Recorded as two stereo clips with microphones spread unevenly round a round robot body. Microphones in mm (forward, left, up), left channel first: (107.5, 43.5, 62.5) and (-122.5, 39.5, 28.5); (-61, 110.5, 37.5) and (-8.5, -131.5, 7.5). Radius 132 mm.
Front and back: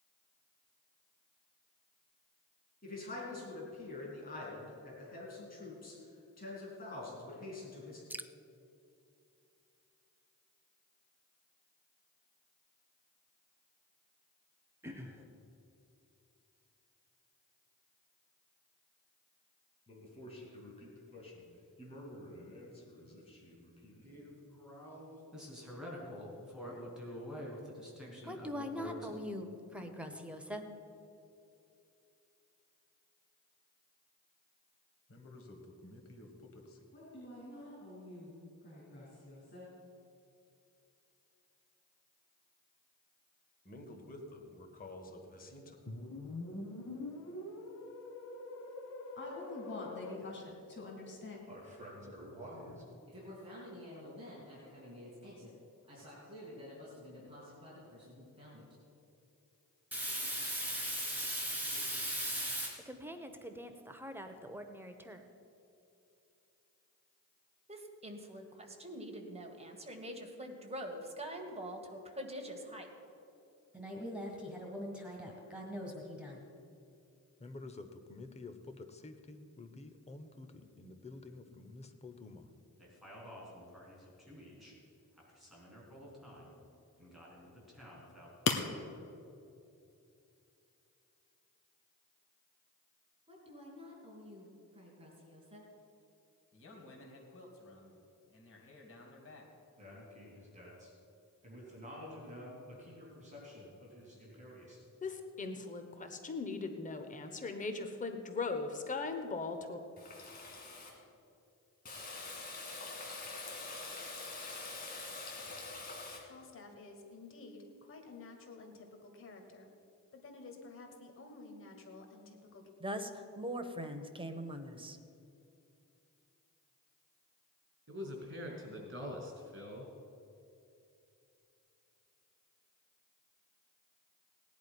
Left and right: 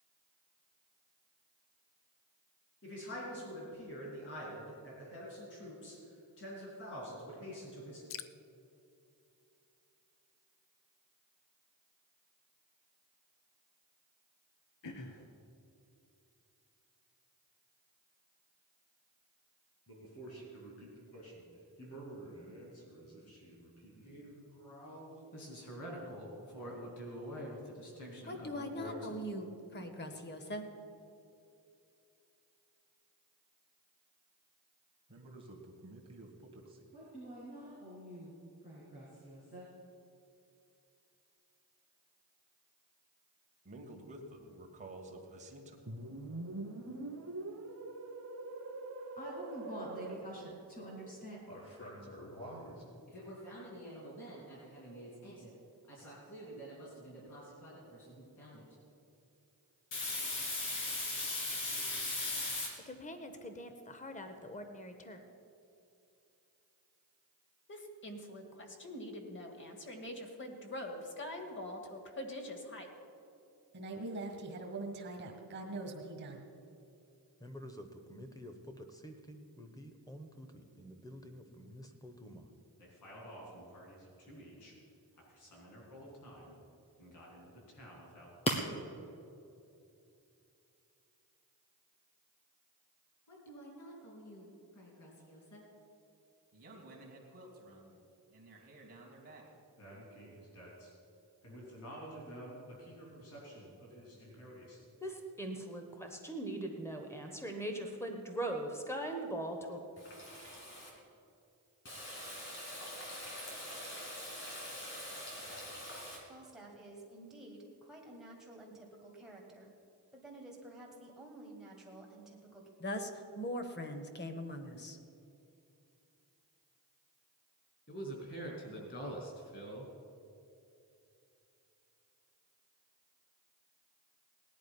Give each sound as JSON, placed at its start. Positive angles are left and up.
{"t": 2.8, "sound": "a man speaking", "azimuth_deg": 55, "distance_m": 4.0}
{"t": 8.1, "sound": "dripping", "azimuth_deg": 110, "distance_m": 0.5}
{"t": 14.8, "sound": "throat clearing", "azimuth_deg": 100, "distance_m": 1.8}
{"t": 19.9, "sound": "a man speaking", "azimuth_deg": 65, "distance_m": 5.0}
{"t": 23.9, "sound": "a man speaking", "azimuth_deg": 85, "distance_m": 5.5}
{"t": 25.3, "sound": "a man speaking", "azimuth_deg": 95, "distance_m": 4.0}
{"t": 28.3, "sound": "a woman speaking", "azimuth_deg": 115, "distance_m": 1.3}
{"t": 35.1, "sound": "a man speaking", "azimuth_deg": -15, "distance_m": 2.0}
{"t": 36.9, "sound": "a woman speaking", "azimuth_deg": 45, "distance_m": 4.0}
{"t": 43.6, "sound": "a man speaking", "azimuth_deg": -45, "distance_m": 1.7}
{"t": 45.9, "sound": "a whoosh", "azimuth_deg": -35, "distance_m": 1.4}
{"t": 49.2, "sound": "a woman speaking", "azimuth_deg": 40, "distance_m": 3.0}
{"t": 51.5, "sound": "a man speaking", "azimuth_deg": 120, "distance_m": 6.5}
{"t": 53.1, "sound": "a man speaking", "azimuth_deg": 115, "distance_m": 4.0}
{"t": 59.9, "sound": "frying", "azimuth_deg": 100, "distance_m": 3.5}
{"t": 62.8, "sound": "a woman speaking", "azimuth_deg": 135, "distance_m": 0.9}
{"t": 67.7, "sound": "a woman speaking", "azimuth_deg": 135, "distance_m": 1.8}
{"t": 73.7, "sound": "a woman speaking", "azimuth_deg": -100, "distance_m": 1.8}
{"t": 77.4, "sound": "a man speaking", "azimuth_deg": 30, "distance_m": 0.9}
{"t": 82.8, "sound": "a man speaking", "azimuth_deg": 95, "distance_m": 5.0}
{"t": 88.5, "sound": "breaking glass", "azimuth_deg": 35, "distance_m": 1.3}
{"t": 93.3, "sound": "a woman speaking", "azimuth_deg": 115, "distance_m": 4.0}
{"t": 96.5, "sound": "a man speaking", "azimuth_deg": -30, "distance_m": 3.0}
{"t": 99.8, "sound": "a man speaking", "azimuth_deg": 125, "distance_m": 3.5}
{"t": 105.0, "sound": "a woman speaking", "azimuth_deg": 20, "distance_m": 1.1}
{"t": 110.0, "sound": "a running tap", "azimuth_deg": 55, "distance_m": 3.0}
{"t": 116.3, "sound": "a woman speaking", "azimuth_deg": 5, "distance_m": 2.0}
{"t": 122.8, "sound": "a woman speaking", "azimuth_deg": 135, "distance_m": 1.1}
{"t": 127.9, "sound": "a man speaking", "azimuth_deg": 150, "distance_m": 4.5}